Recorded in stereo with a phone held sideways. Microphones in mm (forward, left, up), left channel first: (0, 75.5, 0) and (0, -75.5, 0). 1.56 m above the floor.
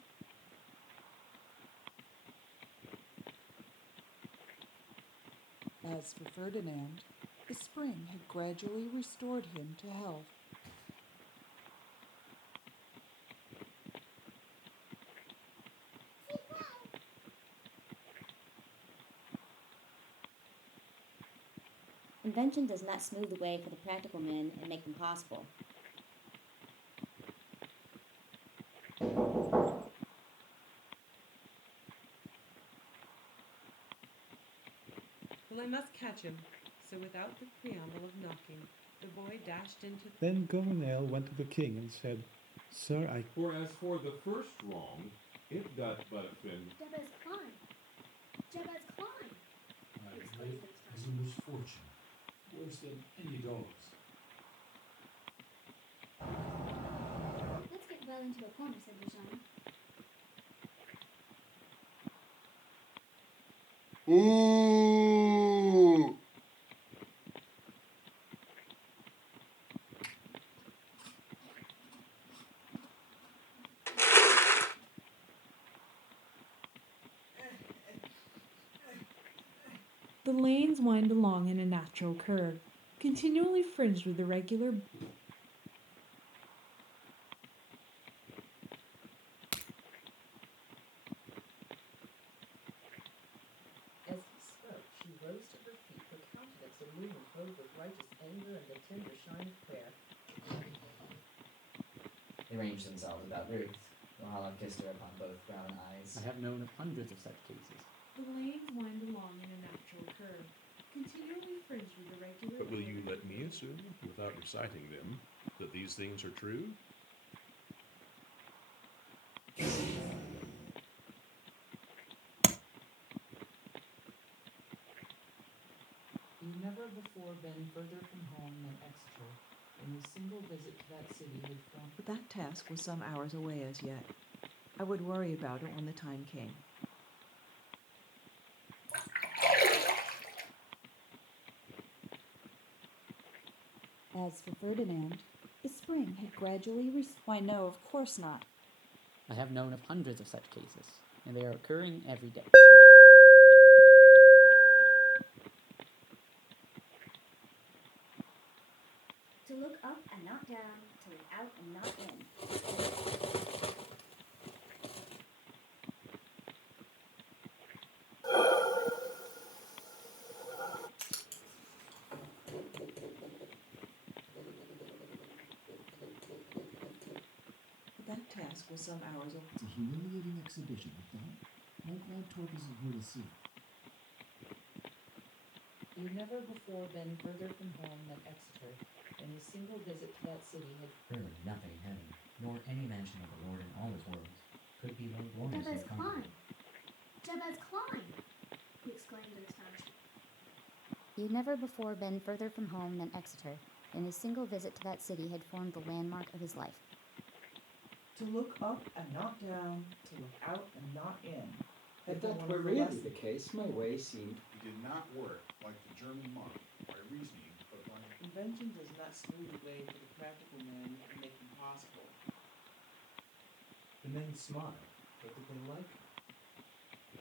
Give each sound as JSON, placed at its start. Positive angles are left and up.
{"t": 5.8, "sound": "a woman speaking", "side_deg": 35, "distance_m": 0.9}
{"t": 10.6, "sound": "a gunshot", "side_deg": 75, "distance_m": 7.5}
{"t": 16.2, "sound": "a child speaking", "side_deg": 35, "distance_m": 5.0}
{"t": 22.2, "sound": "a woman speaking", "side_deg": -45, "distance_m": 1.0}
{"t": 29.0, "sound": "knocking", "side_deg": -5, "distance_m": 0.8}
{"t": 35.5, "sound": "a woman speaking", "side_deg": 70, "distance_m": 1.2}
{"t": 40.2, "sound": "a man speaking", "side_deg": -65, "distance_m": 0.7}
{"t": 43.4, "sound": "a man speaking", "side_deg": 85, "distance_m": 2.0}
{"t": 46.8, "sound": "a woman speaking", "side_deg": 25, "distance_m": 3.0}
{"t": 50.0, "sound": "a man speaking", "side_deg": 65, "distance_m": 5.5}
{"t": 56.2, "sound": "a door slam", "side_deg": 55, "distance_m": 6.5}
{"t": 57.7, "sound": "a woman speaking", "side_deg": 70, "distance_m": 4.0}
{"t": 64.1, "sound": "a shout", "side_deg": -10, "distance_m": 0.8}
{"t": 70.0, "sound": "a squeak", "side_deg": 30, "distance_m": 2.0}
{"t": 73.9, "sound": "crushing", "side_deg": 15, "distance_m": 0.7}
{"t": 77.3, "sound": "crying", "side_deg": 65, "distance_m": 5.0}
{"t": 80.2, "sound": "a woman speaking", "side_deg": -45, "distance_m": 0.8}
{"t": 84.9, "sound": "a drawer", "side_deg": 50, "distance_m": 3.5}
{"t": 89.5, "sound": "a crack", "side_deg": 10, "distance_m": 1.5}
{"t": 94.1, "sound": "a woman speaking", "side_deg": 75, "distance_m": 7.5}
{"t": 100.3, "sound": "a drawer", "side_deg": 35, "distance_m": 4.0}
{"t": 102.5, "sound": "a man speaking", "side_deg": 55, "distance_m": 5.0}
{"t": 106.1, "sound": "a man speaking", "side_deg": -25, "distance_m": 1.3}
{"t": 108.2, "sound": "a woman speaking", "side_deg": 85, "distance_m": 3.0}
{"t": 112.6, "sound": "a man speaking", "side_deg": 75, "distance_m": 0.9}
{"t": 119.6, "sound": "an explosion", "side_deg": 50, "distance_m": 4.5}
{"t": 122.4, "sound": "tapping", "side_deg": -50, "distance_m": 0.6}
{"t": 126.4, "sound": "a woman speaking", "side_deg": 25, "distance_m": 4.5}
{"t": 132.0, "sound": "a woman speaking", "side_deg": 5, "distance_m": 1.0}
{"t": 138.9, "sound": "a splash", "side_deg": 80, "distance_m": 1.3}
{"t": 144.1, "sound": "a woman speaking", "side_deg": 40, "distance_m": 0.6}
{"t": 147.3, "sound": "a woman speaking", "side_deg": 40, "distance_m": 0.6}
{"t": 149.3, "sound": "a man speaking", "side_deg": -30, "distance_m": 0.8}
{"t": 152.5, "sound": "an alarm", "side_deg": -5, "distance_m": 0.8}
{"t": 159.5, "sound": "a woman speaking", "side_deg": 55, "distance_m": 3.5}
{"t": 161.8, "sound": "cutlery clinking", "side_deg": 40, "distance_m": 0.8}
{"t": 168.2, "sound": "breathing", "side_deg": 25, "distance_m": 0.6}
{"t": 171.0, "sound": "writing", "side_deg": 40, "distance_m": 3.5}
{"t": 178.0, "sound": "a woman speaking", "side_deg": 70, "distance_m": 2.5}
{"t": 179.5, "sound": "a man speaking", "side_deg": -55, "distance_m": 2.5}
{"t": 185.9, "sound": "a woman speaking", "side_deg": 85, "distance_m": 6.5}
{"t": 191.1, "sound": "a man speaking", "side_deg": 85, "distance_m": 7.0}
{"t": 195.5, "sound": "a woman speaking", "side_deg": 25, "distance_m": 4.0}
{"t": 201.2, "sound": "a woman speaking", "side_deg": 20, "distance_m": 0.7}
{"t": 208.2, "sound": "a woman speaking", "side_deg": 55, "distance_m": 3.5}
{"t": 212.1, "sound": "a man speaking", "side_deg": 40, "distance_m": 4.0}
{"t": 214.5, "sound": "a man speaking", "side_deg": 70, "distance_m": 7.5}
{"t": 218.2, "sound": "a woman speaking", "side_deg": 80, "distance_m": 3.0}
{"t": 224.0, "sound": "a man speaking", "side_deg": 70, "distance_m": 5.0}